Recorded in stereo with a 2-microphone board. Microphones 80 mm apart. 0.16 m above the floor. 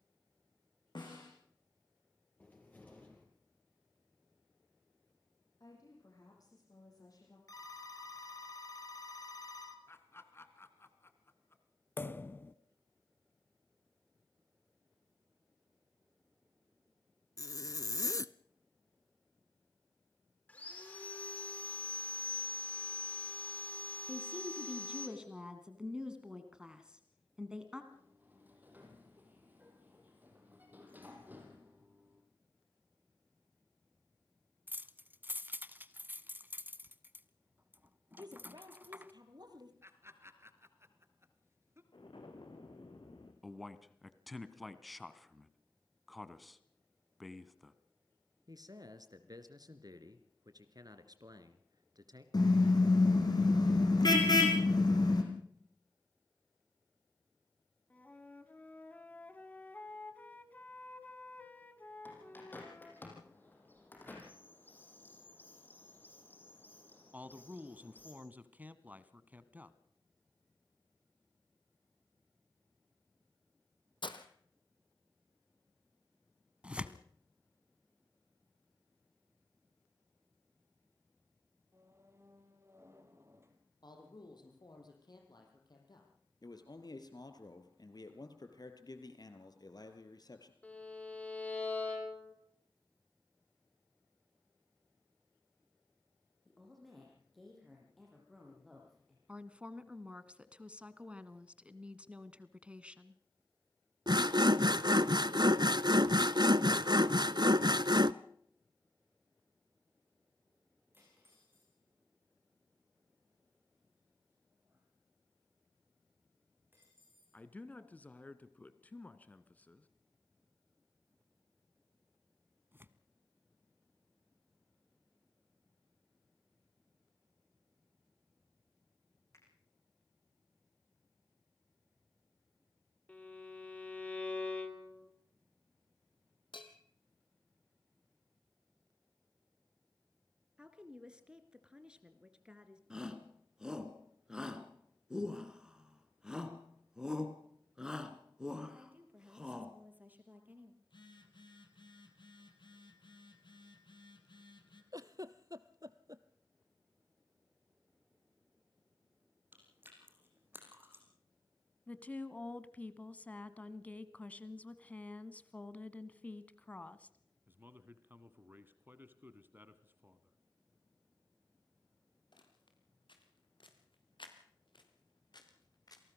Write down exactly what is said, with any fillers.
I do, perhaps, as well as I should have. They seem to be Jewish lads of the newsboy class, and they up. These are grand police have a lovely. A white, actinic light shot from it, caught us, bathed us. He says that business and duty, which he cannot explain, to take. All the rules and forms of camp life were kept up. All the rules and forms of camp life were kept up. It was only a small drove, and we at once prepared to give the animals a lively reception. Old man gave her an ever-growing loaf. Our informant remarks that to a psychoanalyst it needs no interpretation. I do not desire to put too much emphasis. How can you escape the punishment which God is... I should like anyone. The two old people sat on gay cushions with hands folded and feet crossed. His mother had come of a race quite as good as that of his father.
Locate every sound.
0.9 s a snare drum: 65° left (ahead or behind), 10 m
2.4 s a cupboard door: 20° left (ahead or behind), 4.5 m
5.6 s a woman speaking: 50° left (ahead or behind), 7.5 m
7.5 s a phone ringing: 50° left (ahead or behind), 2.5 m
9.9 s laughter: 30° left (ahead or behind), 2.5 m
12.0 s a pop: 25° left (ahead or behind), 0.6 m
17.4 s a zipper: 45° left (ahead or behind), 0.5 m
20.5 s sawing: 20° left (ahead or behind), 6 m
24.1 s a woman speaking: 10° right (ahead or behind), 1.6 m
27.9 s a sliding door: 20° right (ahead or behind), 4.5 m
34.7 s keys jangling: 25° right (ahead or behind), 0.8 m
38.2 s a woman speaking: 55° right (ahead or behind), 4 m
39.8 s laughter: 30° right (ahead or behind), 2 m
41.9 s an explosion: 80° left, 3.5 m
43.4 s a man speaking: centre (ahead or behind), 1.2 m
48.5 s a man speaking: 50° right (ahead or behind), 2 m
52.3 s a car horn: 55° left (ahead or behind), 4 m
57.9 s a flute: 20° left (ahead or behind), 1.7 m
62.0 s a bird: 25° left (ahead or behind), 5.5 m
67.1 s a man speaking: 20° right (ahead or behind), 1.1 m
74.0 s breaking glass: 75° left (ahead or behind), 1.7 m
76.6 s tearing paper: 15° right (ahead or behind), 1.0 m
81.7 s a squeak: 35° right (ahead or behind), 2 m
83.8 s a man speaking: 60° left (ahead or behind), 5 m
86.4 s a man speaking: 55° left (ahead or behind), 3 m
90.6 s a violin: 20° left (ahead or behind), 3.5 m
96.5 s a woman speaking: centre (ahead or behind), 7 m
99.3 s a woman speaking: 15° right (ahead or behind), 1.3 m
104.1 s sawing: 60° right (ahead or behind), 0.5 m
110.9 s cutlery clinking: 25° right (ahead or behind), 8.5 m
117.3 s a man speaking: 20° left (ahead or behind), 1.5 m
122.7 s tearing paper: 25° right (ahead or behind), 0.8 m
129.3 s a finger snap: 40° left (ahead or behind), 7.5 m
133.1 s a violin: 15° left (ahead or behind), 1.9 m
136.5 s a bell: 75° left (ahead or behind), 2.5 m
140.6 s a woman speaking: 10° right (ahead or behind), 2 m
142.9 s a shout: 10° right (ahead or behind), 2 m
148.7 s a woman speaking: 20° right (ahead or behind), 4.5 m
150.8 s a phone buzzing: 70° left (ahead or behind), 3 m
154.9 s a giggle: 50° right (ahead or behind), 0.8 m
159.5 s chewing: 25° right (ahead or behind), 4.5 m
161.9 s a woman speaking: 20° left (ahead or behind), 1.1 m
167.5 s a man speaking: 25° right (ahead or behind), 1.3 m
172.3 s footsteps: 65° left (ahead or behind), 5.5 m; by 176.0 s 50° left (ahead or behind), 4.5 m